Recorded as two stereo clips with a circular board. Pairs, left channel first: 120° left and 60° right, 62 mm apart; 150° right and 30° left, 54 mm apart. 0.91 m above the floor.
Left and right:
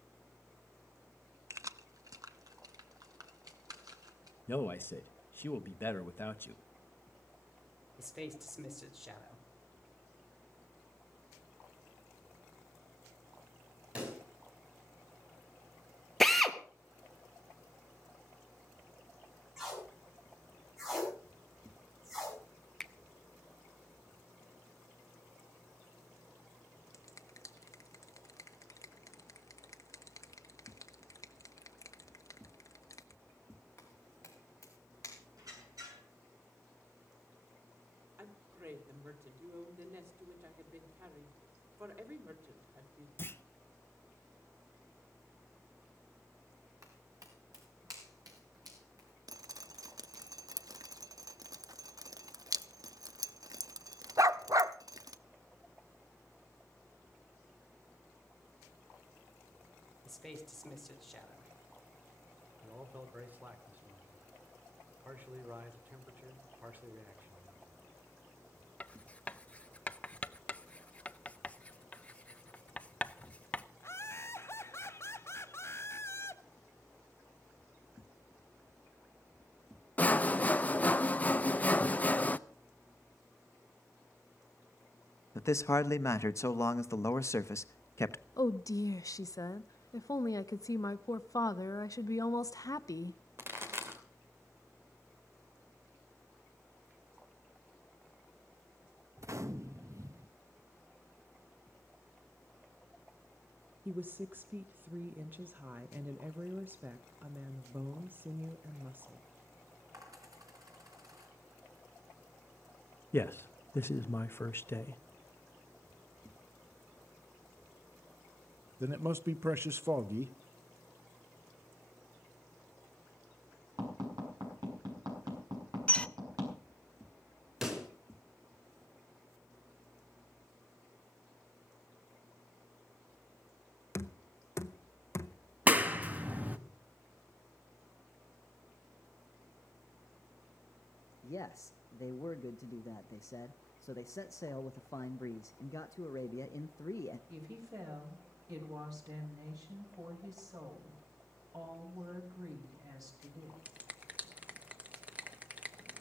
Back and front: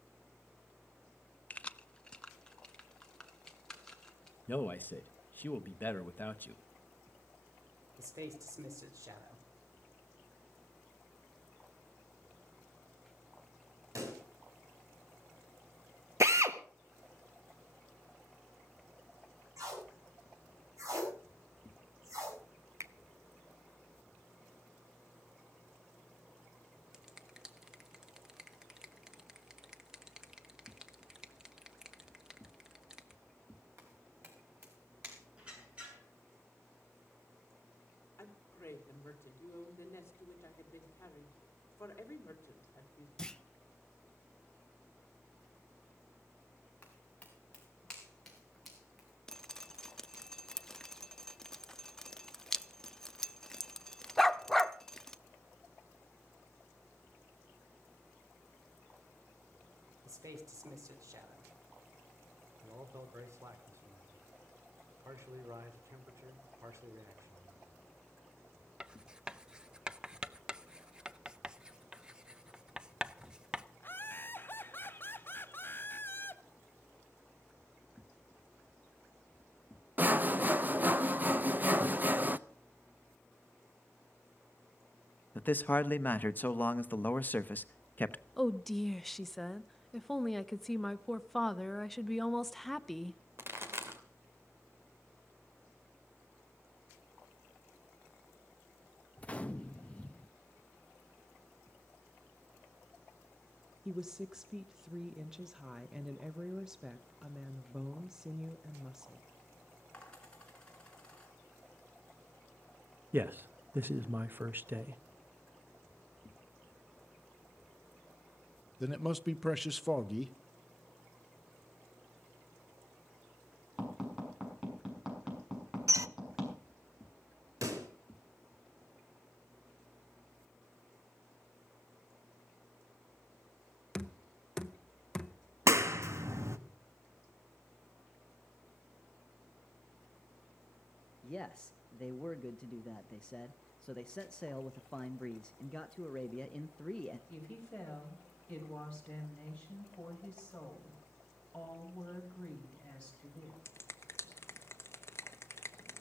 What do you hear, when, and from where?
1.5 s keys jangling: 90° right, 0.5 m; by 4.4 s 70° right, 3 m
4.5 s a man speaking: 165° left, 0.9 m
8.0 s a man speaking: 25° left, 3 m
13.9 s a pop: 10° left, 5.5 m
16.2 s a drill: 35° left, 1.3 m
19.6 s tape being pulled: 25° left, 8 m
22.8 s a finger snap: 40° left, 0.8 m
26.9 s a finger snap: 110° left, 1.2 m
33.8 s footsteps: 70° left, 4.5 m; by 35.2 s 80° left, 5 m
35.4 s a squeak: 40° right, 7.5 m
38.2 s a woman speaking: 110° right, 3 m
43.2 s a clunk: 140° left, 0.8 m
46.8 s footsteps: 90° right, 5 m; by 50.2 s 40° right, 5.5 m
49.3 s dripping: 70° right, 0.7 m
54.2 s a dog barking: 65° right, 0.7 m
60.0 s a man speaking: 35° left, 3.5 m
62.6 s a man speaking: straight ahead, 2.5 m
68.8 s writing: 80° left, 0.6 m
73.8 s laughter: 165° left, 1.4 m
80.0 s sawing: 65° left, 0.6 m
85.3 s a man speaking: 155° left, 0.8 m
88.4 s a woman speaking: 125° left, 0.7 m
93.4 s a pop: 10° right, 3 m
99.2 s a gunshot: 85° right, 0.7 m
103.8 s a woman speaking: 40° right, 0.9 m
109.9 s a dropped coin: 80° right, 4 m
113.1 s a man speaking: 75° left, 0.8 m
118.8 s a man speaking: 55° right, 0.7 m
123.8 s tapping: 50° right, 7 m
125.9 s a bird: 50° left, 0.6 m
127.6 s a pop: 25° left, 3.5 m
133.9 s knocking: 135° left, 0.8 m
135.7 s a clap: 5° left, 1.0 m
141.2 s a man speaking: 140° left, 0.7 m
147.3 s a woman speaking: 80° right, 6 m
153.7 s a finger snap: 120° right, 1.2 m